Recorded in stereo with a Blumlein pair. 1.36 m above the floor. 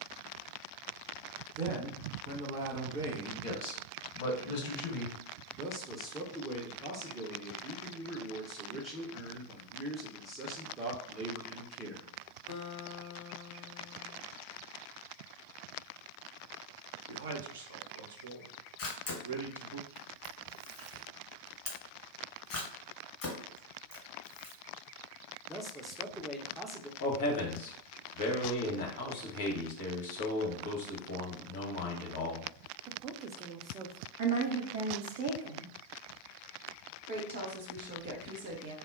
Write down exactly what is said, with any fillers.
Then, when the lad obeyed, yes, but Mister Toohey, thus was swept away the possibility of reaping the reward so richly earned by years of incessant thought, labor, and care. Behind yourself once more, ready to move. Thus was swept away the possibility. Oh heavens! Verily, in the house of Hades there is soul and ghostly form, no mind at all. The book is getting so. I might have been mistaken. Fate tells us we shall get peace again.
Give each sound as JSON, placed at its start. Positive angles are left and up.
{"t": 1.6, "sound": "a man speaking", "azimuth_deg": -60, "distance_m": 1.0}
{"t": 3.4, "sound": "a man speaking", "azimuth_deg": 50, "distance_m": 1.2}
{"t": 5.6, "sound": "a man speaking", "azimuth_deg": -20, "distance_m": 0.7}
{"t": 12.5, "sound": "a guitar", "azimuth_deg": 40, "distance_m": 1.1}
{"t": 17.1, "sound": "a man speaking", "azimuth_deg": -65, "distance_m": 0.6}
{"t": 18.8, "sound": "a camera shutter", "azimuth_deg": 40, "distance_m": 1.2}
{"t": 25.5, "sound": "a man speaking", "azimuth_deg": -5, "distance_m": 0.6}
{"t": 27.0, "sound": "a man speaking", "azimuth_deg": 55, "distance_m": 1.0}
{"t": 32.9, "sound": "a woman speaking", "azimuth_deg": -30, "distance_m": 0.6}
{"t": 34.2, "sound": "a woman speaking", "azimuth_deg": -55, "distance_m": 0.6}
{"t": 37.1, "sound": "a woman speaking", "azimuth_deg": -60, "distance_m": 0.9}